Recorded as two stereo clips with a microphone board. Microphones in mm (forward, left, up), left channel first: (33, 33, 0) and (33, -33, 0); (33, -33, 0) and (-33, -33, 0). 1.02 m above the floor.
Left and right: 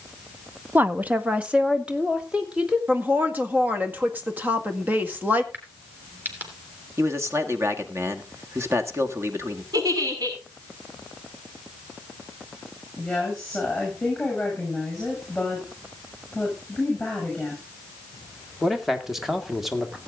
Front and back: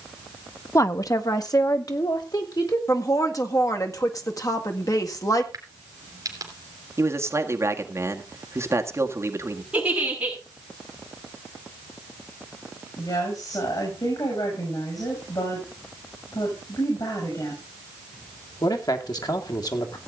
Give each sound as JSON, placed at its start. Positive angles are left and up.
{"t": 0.8, "sound": "a woman speaking", "azimuth_deg": -35, "distance_m": 0.6}
{"t": 2.9, "sound": "a woman speaking", "azimuth_deg": -30, "distance_m": 1.7}
{"t": 5.5, "sound": "a crack", "azimuth_deg": -150, "distance_m": 3.0}
{"t": 7.0, "sound": "a man speaking", "azimuth_deg": -135, "distance_m": 1.6}
{"t": 9.7, "sound": "a giggle", "azimuth_deg": -105, "distance_m": 6.5}
{"t": 13.0, "sound": "a woman speaking", "azimuth_deg": 5, "distance_m": 6.0}
{"t": 18.6, "sound": "a man speaking", "azimuth_deg": -5, "distance_m": 1.7}